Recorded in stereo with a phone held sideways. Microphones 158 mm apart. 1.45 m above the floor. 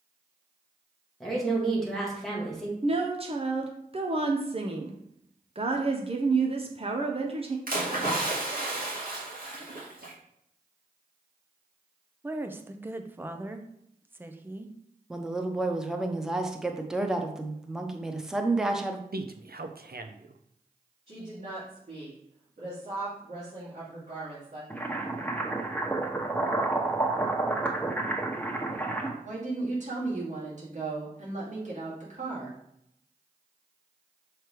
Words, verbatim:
There is no need to ask family. See? No, child. Go on singing. God has given you this power of entertainment. Where is the good, Father? Said he. When the little boy was rubbing his eyes to get the dirt out of them, the monkey made a sudden dash out of... Beat me, how can you? She did not speak, but a soft rustling of her garments that... Why didn't you tell me you wanted to go and let me get out of the car?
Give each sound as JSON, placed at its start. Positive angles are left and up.
{"t": 1.2, "sound": "a woman speaking", "side_deg": 0, "distance_m": 2.0}
{"t": 2.8, "sound": "a woman speaking", "side_deg": -40, "distance_m": 0.8}
{"t": 7.7, "sound": "a splash", "side_deg": -65, "distance_m": 1.8}
{"t": 12.2, "sound": "a woman speaking", "side_deg": -15, "distance_m": 0.6}
{"t": 15.1, "sound": "a woman speaking", "side_deg": -5, "distance_m": 0.8}
{"t": 19.1, "sound": "a man speaking", "side_deg": -75, "distance_m": 0.6}
{"t": 21.1, "sound": "a woman speaking", "side_deg": -45, "distance_m": 3.0}
{"t": 24.7, "sound": "boiling", "side_deg": 10, "distance_m": 0.9}
{"t": 29.2, "sound": "a woman speaking", "side_deg": -50, "distance_m": 2.5}